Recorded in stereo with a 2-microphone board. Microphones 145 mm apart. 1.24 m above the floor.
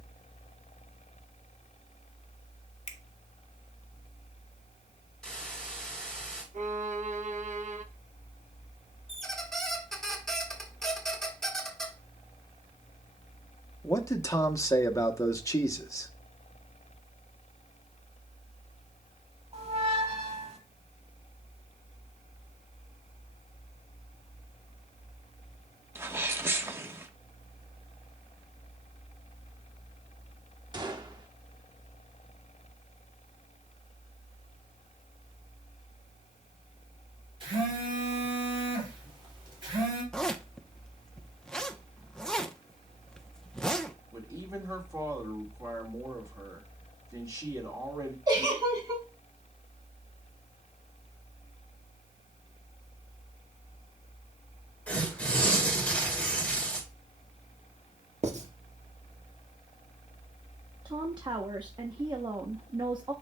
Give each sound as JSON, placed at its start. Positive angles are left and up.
{"t": 2.9, "sound": "a finger snap", "side_deg": 50, "distance_m": 1.2}
{"t": 5.2, "sound": "a hiss", "side_deg": 5, "distance_m": 4.0}
{"t": 6.5, "sound": "a violin", "side_deg": -60, "distance_m": 0.7}
{"t": 9.1, "sound": "a squeak", "side_deg": 5, "distance_m": 1.4}
{"t": 13.8, "sound": "a man speaking", "side_deg": 20, "distance_m": 0.9}
{"t": 19.5, "sound": "a squeak", "side_deg": -50, "distance_m": 1.8}
{"t": 25.9, "sound": "a sneeze", "side_deg": -15, "distance_m": 1.1}
{"t": 30.7, "sound": "a gunshot", "side_deg": -30, "distance_m": 1.1}
{"t": 37.4, "sound": "a phone buzzing", "side_deg": -35, "distance_m": 5.0}
{"t": 40.1, "sound": "a zipper", "side_deg": 5, "distance_m": 0.6}
{"t": 44.1, "sound": "a man speaking", "side_deg": -25, "distance_m": 1.7}
{"t": 48.3, "sound": "a giggle", "side_deg": -30, "distance_m": 3.0}
{"t": 54.9, "sound": "tearing paper", "side_deg": 10, "distance_m": 3.0}
{"t": 58.2, "sound": "writing", "side_deg": -55, "distance_m": 1.2}
{"t": 60.9, "sound": "a woman speaking", "side_deg": -30, "distance_m": 0.8}